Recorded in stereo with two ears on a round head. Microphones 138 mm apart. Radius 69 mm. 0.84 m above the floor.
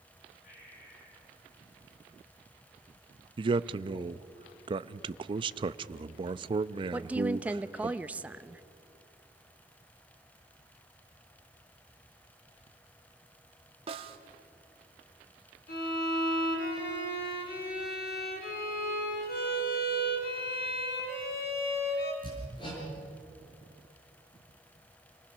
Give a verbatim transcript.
You got to know, got into close touch with a Barthorpe man. What do you intend to call your son?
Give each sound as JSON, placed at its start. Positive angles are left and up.
{"t": 0.4, "sound": "breathing", "side_deg": 55, "distance_m": 6.0}
{"t": 3.4, "sound": "a man speaking", "side_deg": -35, "distance_m": 0.5}
{"t": 6.9, "sound": "a woman speaking", "side_deg": -10, "distance_m": 0.6}
{"t": 13.9, "sound": "a snare drum", "side_deg": -40, "distance_m": 1.3}
{"t": 15.7, "sound": "a violin", "side_deg": 65, "distance_m": 4.0}
{"t": 22.2, "sound": "hammering", "side_deg": 35, "distance_m": 7.0}